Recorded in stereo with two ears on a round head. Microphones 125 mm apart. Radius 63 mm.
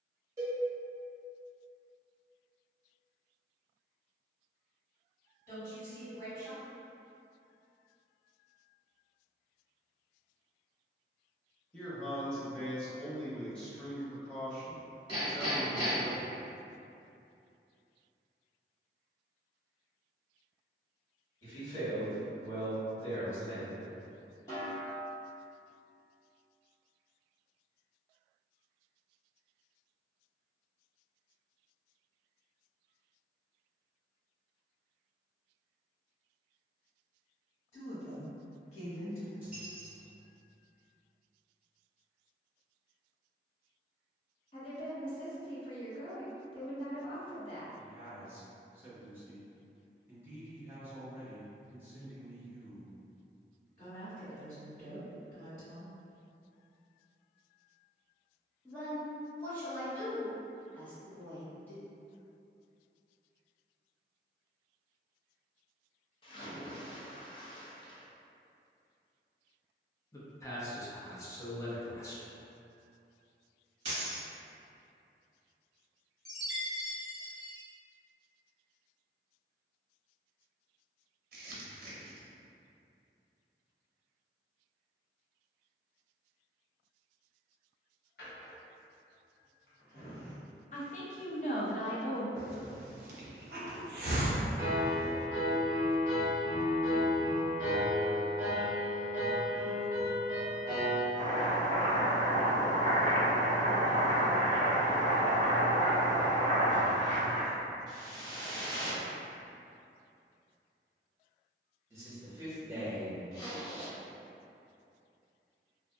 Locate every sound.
0.4 s a cowbell: 20° right (ahead or behind), 0.9 m
5.5 s a woman speaking: 25° left (ahead or behind), 1.7 m
11.7 s a man speaking: 5° left (ahead or behind), 0.7 m
15.1 s hammering: 30° right (ahead or behind), 1.5 m
21.4 s a man speaking: 20° left (ahead or behind), 1.7 m
24.5 s a snare drum: 20° left (ahead or behind), 1.4 m
37.7 s a woman speaking: 50° left (ahead or behind), 1.3 m
39.4 s a dropped coin: 10° right (ahead or behind), 1.1 m
44.5 s a woman speaking: 40° left (ahead or behind), 0.7 m
47.8 s a man speaking: 15° right (ahead or behind), 1.0 m
53.8 s a woman speaking: 35° left (ahead or behind), 1.7 m
58.6 s a woman speaking: 10° left (ahead or behind), 0.9 m
66.2 s a splash: 35° left (ahead or behind), 0.6 m
70.1 s a man speaking: 20° left (ahead or behind), 0.6 m
73.8 s a dropped coin: 30° right (ahead or behind), 1.4 m
76.2 s a chime: centre (ahead or behind), 1.1 m
81.3 s crumpling: 70° right (ahead or behind), 0.6 m
88.2 s a drawer: 75° left (ahead or behind), 0.8 m
90.7 s a woman speaking: 50° left (ahead or behind), 0.6 m
92.4 s a hiss: 75° right (ahead or behind), 0.6 m
94.6 s a piano: 20° right (ahead or behind), 1.7 m
101.2 s chopping: 35° left (ahead or behind), 1.5 m
107.9 s a whoosh: 30° left (ahead or behind), 1.7 m
111.9 s a man speaking: 20° right (ahead or behind), 1.4 m
113.3 s a zipper: 25° left (ahead or behind), 0.6 m